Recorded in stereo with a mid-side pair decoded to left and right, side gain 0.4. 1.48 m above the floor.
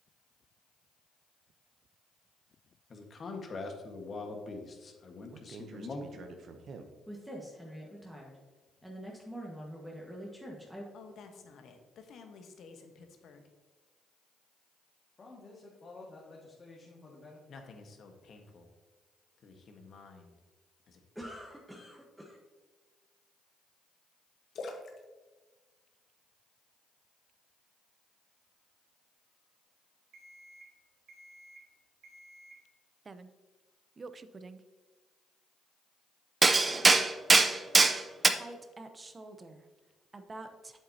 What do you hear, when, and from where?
2.9 s a man speaking: 45° left, 1.5 m
5.2 s a man speaking: 60° right, 0.8 m
7.1 s a woman speaking: 5° right, 1.5 m
10.9 s a woman speaking: 70° left, 1.2 m
15.2 s a man speaking: 40° left, 1.9 m
17.5 s a man speaking: 60° left, 1.4 m
21.1 s a cough: 10° right, 1.2 m
24.6 s a splash: 60° left, 1.2 m
30.1 s an alarm clock: 65° right, 1.9 m
33.0 s a woman speaking: 40° right, 0.6 m
36.4 s hammering: 35° right, 0.7 m
38.4 s a woman speaking: 30° right, 0.9 m